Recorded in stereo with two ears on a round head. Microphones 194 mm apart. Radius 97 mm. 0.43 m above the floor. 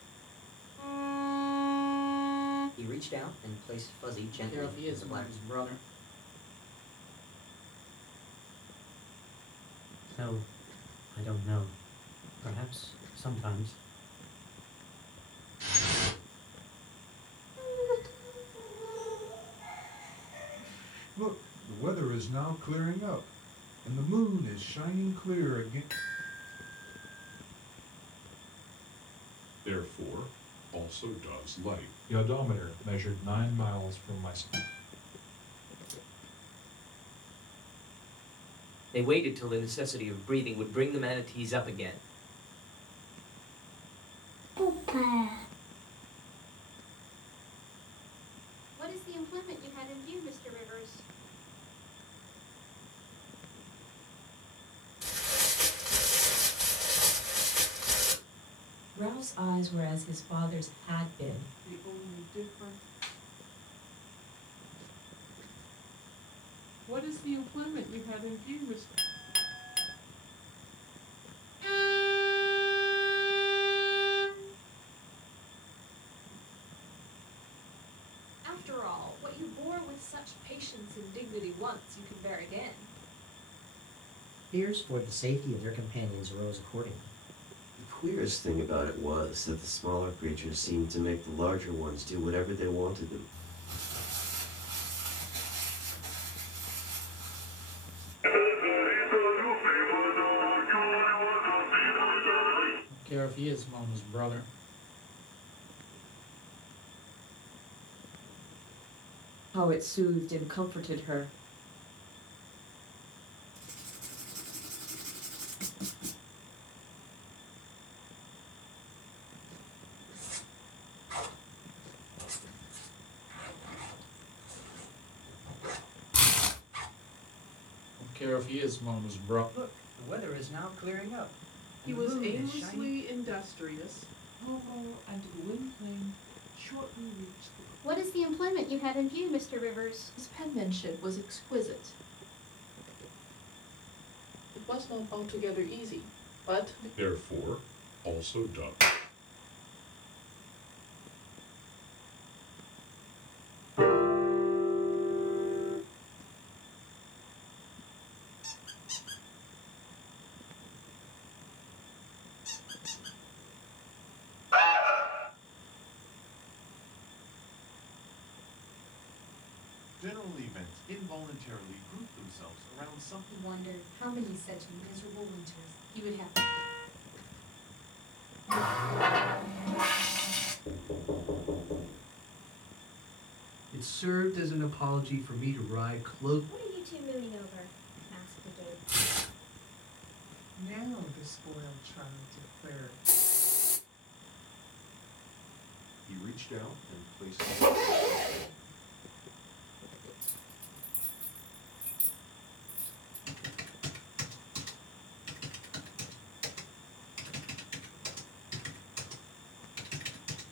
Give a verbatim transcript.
He reached out and placed Fuzzy gently in the bladder's brother. So, I don't know. Perhaps, sometimes. Look, the weather is now clearing up, and the moon is shining clear again. Therefore, also does light. The odometer measured nine miles from my spot. They waited till the necessity of breathing would bring the manatees up again. Papa. What is the implement you had in view, Mister Rivers? Ralph's eyes were as his father's had been. The only difference. What is the employment you had in view, Mister After all, what you bore with such patience and dignity once, you can bear again. Fears for the safety of their companions arose accordingly. The queerest thing about it was that the smaller creatures seemed to make the larger ones do whatever they wanted them. I don't care if he is Mona's brother. How it soothed and comforted her. Care if he is Mona's bro. Look, the weather is now clearing up. He was aimlessly industrious. Hobo and Gwynplaine shortly reached the... What is the employment you had in view, Mister Rivers? His penmanship was exquisite. It was not altogether easy, but... Therefore, also done. General events involuntarily grouped themselves around something. Wondered how many such miserable winters he would have. It served as an apology for me to ride close. What are you two mooning over? Asked the gate. Now the spoiled child declared. He reached out and placed.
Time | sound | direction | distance
0.8 | a violin | 10° left (ahead or behind) | 0.6 m
2.8 | a man speaking | 20° left (ahead or behind) | 0.8 m
4.3 | a man speaking | 15° left (ahead or behind) | 0.8 m
10.2 | a man speaking | centre (ahead or behind) | 0.9 m
15.6 | dripping | 30° right (ahead or behind) | 1.8 m
17.6 | laughter | 5° left (ahead or behind) | 1.1 m
21.2 | a man speaking | 30° right (ahead or behind) | 2.0 m
25.9 | a chime | 25° left (ahead or behind) | 0.8 m
29.6 | a man speaking | 25° right (ahead or behind) | 1.1 m
32.1 | a man speaking | 15° left (ahead or behind) | 1.5 m
34.5 | a guitar | 25° right (ahead or behind) | 2 m
35.9 | scissors | 35° right (ahead or behind) | 0.9 m
38.9 | a man speaking | centre (ahead or behind) | 1.0 m
44.6 | a child speaking | 20° right (ahead or behind) | 0.5 m
48.8 | a woman speaking | 15° left (ahead or behind) | 1.7 m
55.0 | tearing paper | centre (ahead or behind) | 1.7 m
59.0 | a woman speaking | 30° right (ahead or behind) | 1.8 m
61.6 | a woman speaking | 25° left (ahead or behind) | 1.1 m
63.0 | a snare drum | 15° left (ahead or behind) | 1.3 m
66.9 | a woman speaking | 15° right (ahead or behind) | 0.8 m
69.0 | a clink | centre (ahead or behind) | 0.6 m
71.6 | a violin | 40° right (ahead or behind) | 1.5 m
78.4 | a woman speaking | 45° right (ahead or behind) | 1.3 m
84.5 | a man speaking | 30° right (ahead or behind) | 2 m
87.8 | a man speaking | 30° right (ahead or behind) | 1.0 m
93.3 | crumpling | 80° right | 1.0 m
98.2 | singing | 20° left (ahead or behind) | 1.7 m
102.9 | a man speaking | 5° left (ahead or behind) | 1.0 m
109.5 | a woman speaking | 20° right (ahead or behind) | 0.8 m
113.5 | writing | 35° right (ahead or behind) | 1.0 m
120.2 | a zipper | 30° right (ahead or behind) | 1.4 m
126.1 | tearing paper | 5° left (ahead or behind) | 0.6 m
128.0 | a man speaking | centre (ahead or behind) | 1.4 m
129.5 | a man speaking | 35° right (ahead or behind) | 1.3 m
131.9 | a woman speaking | 20° right (ahead or behind) | 1.4 m
134.4 | a woman speaking | 25° right (ahead or behind) | 2 m
137.8 | a woman speaking | 20° left (ahead or behind) | 0.7 m
140.2 | a woman speaking | centre (ahead or behind) | 1.4 m
144.5 | a woman speaking | 20° left (ahead or behind) | 1.0 m
147.0 | a man speaking | 35° right (ahead or behind) | 1.2 m
148.8 | a clap | 40° right (ahead or behind) | 1.4 m
153.8 | a piano | 15° right (ahead or behind) | 1.9 m
158.4 | a squeak | 35° left (ahead or behind) | 0.8 m
164.5 | an alarm | 30° right (ahead or behind) | 0.8 m
170.0 | a man speaking | 20° right (ahead or behind) | 1.2 m
173.3 | a woman speaking | 30° right (ahead or behind) | 1.8 m
176.4 | a guitar | 15° right (ahead or behind) | 0.5 m
178.5 | a running tap | 5° left (ahead or behind) | 0.7 m
180.7 | knocking | 30° left (ahead or behind) | 0.7 m
183.7 | a man speaking | 25° right (ahead or behind) | 2 m
186.5 | a woman speaking | 10° left (ahead or behind) | 1.3 m
188.9 | tearing paper | 10° right (ahead or behind) | 0.7 m
190.6 | a woman speaking | 15° right (ahead or behind) | 1.1 m
193.1 | a hiss | 20° left (ahead or behind) | 0.5 m
196.1 | a man speaking | 25° left (ahead or behind) | 1.1 m
197.4 | a zipper | 45° right (ahead or behind) | 1.2 m
200.2 | keys jangling | 20° right (ahead or behind) | 1.6 m
203.3 | typing on a keyboard | 25° right (ahead or behind) | 2 m